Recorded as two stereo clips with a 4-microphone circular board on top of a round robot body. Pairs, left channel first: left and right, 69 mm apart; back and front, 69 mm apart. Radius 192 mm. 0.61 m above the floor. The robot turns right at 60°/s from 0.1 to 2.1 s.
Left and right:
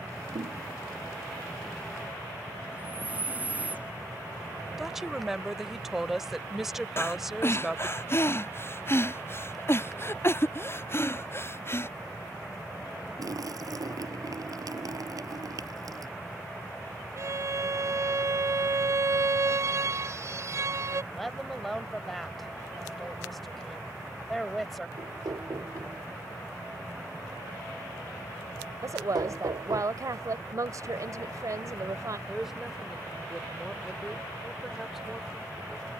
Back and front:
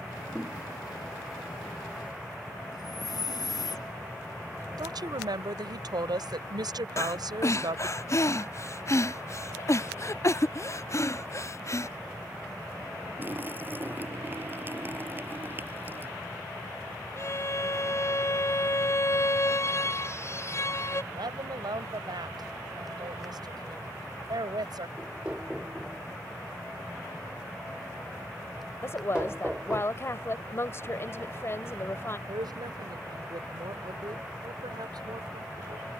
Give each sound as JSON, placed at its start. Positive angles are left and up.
{"t": 0.3, "sound": "knocking", "azimuth_deg": -85}
{"t": 2.7, "sound": "breathing", "azimuth_deg": -160}
{"t": 4.8, "sound": "a woman speaking", "azimuth_deg": -5}
{"t": 7.0, "sound": "breathing", "azimuth_deg": 140}
{"t": 13.2, "sound": "a splash", "azimuth_deg": -60}
{"t": 17.2, "sound": "a violin", "azimuth_deg": -135}
{"t": 21.1, "sound": "a woman speaking", "azimuth_deg": 0}
{"t": 25.0, "sound": "knocking", "azimuth_deg": -75}
{"t": 28.8, "sound": "a woman speaking", "azimuth_deg": -125}
{"t": 32.3, "sound": "a woman speaking", "azimuth_deg": -5}